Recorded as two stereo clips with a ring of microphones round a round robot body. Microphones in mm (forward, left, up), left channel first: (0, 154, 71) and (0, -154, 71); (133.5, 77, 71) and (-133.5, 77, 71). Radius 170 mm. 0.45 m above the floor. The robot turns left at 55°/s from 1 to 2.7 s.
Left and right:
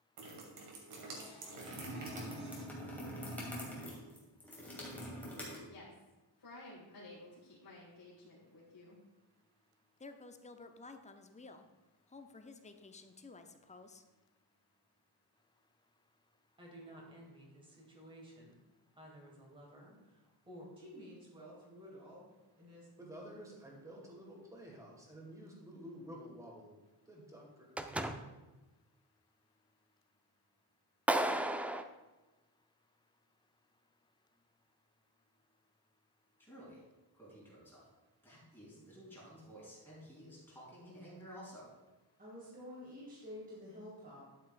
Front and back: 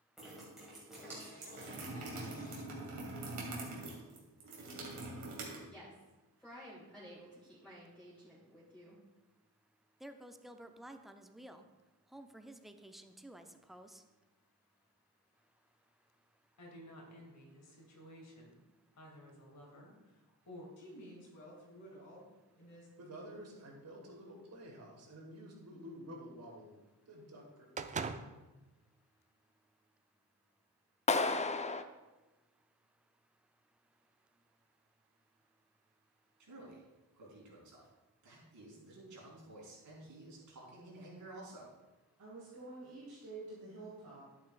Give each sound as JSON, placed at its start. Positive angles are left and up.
{"t": 0.2, "sound": "dripping", "azimuth_deg": -90, "distance_m": 2.5}
{"t": 5.7, "sound": "a woman speaking", "azimuth_deg": 85, "distance_m": 3.0}
{"t": 10.0, "sound": "a woman speaking", "azimuth_deg": 90, "distance_m": 0.7}
{"t": 16.6, "sound": "a woman speaking", "azimuth_deg": -15, "distance_m": 2.5}
{"t": 20.8, "sound": "a woman speaking", "azimuth_deg": -15, "distance_m": 4.5}
{"t": 23.0, "sound": "a man speaking", "azimuth_deg": -170, "distance_m": 2.5}
{"t": 27.8, "sound": "a door slam", "azimuth_deg": -170, "distance_m": 0.6}
{"t": 31.1, "sound": "a clap", "azimuth_deg": -10, "distance_m": 0.5}
{"t": 36.4, "sound": "a man speaking", "azimuth_deg": 175, "distance_m": 4.5}
{"t": 42.2, "sound": "a woman speaking", "azimuth_deg": -150, "distance_m": 2.5}